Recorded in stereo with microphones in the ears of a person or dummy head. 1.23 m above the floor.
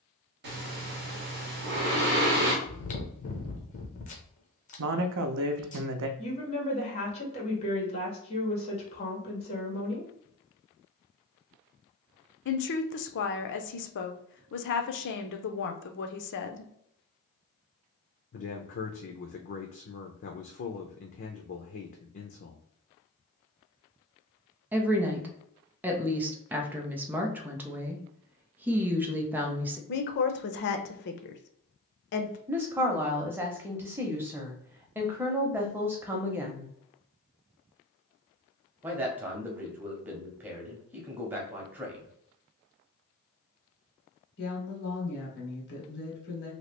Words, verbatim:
Monica lived in the day. You remember the hatchet that we buried last year with such pomp and ceremony? In truth the squire, as he spoke, was half ashamed of the warmth of what he said. Madame curtsied with a great smirk that was full of intangible hate and insult. Every night, at least after Miss March went away, he usually found me saying, "Recourse was had to figures, and Miss Carlyle is asking to see you, sir, and Colonel Bethel's come again." By that time the bridge will have been repaired, and he can go back by train. Down the long avenue that led from that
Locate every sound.
0.4 s breathing: 50° right (ahead or behind), 1.0 m
2.6 s chewing: 40° left (ahead or behind), 0.7 m
4.8 s a man speaking: 70° right (ahead or behind), 0.6 m
6.2 s a woman speaking: 35° left (ahead or behind), 1.7 m
12.4 s a woman speaking: 60° left (ahead or behind), 0.6 m
18.3 s a man speaking: 50° left (ahead or behind), 0.5 m
24.7 s a woman speaking: 10° right (ahead or behind), 0.7 m
29.9 s a woman speaking: 50° left (ahead or behind), 0.6 m
32.5 s a woman speaking: 10° right (ahead or behind), 0.7 m
38.8 s a man speaking: 10° right (ahead or behind), 0.9 m
44.4 s a woman speaking: 55° left (ahead or behind), 1.7 m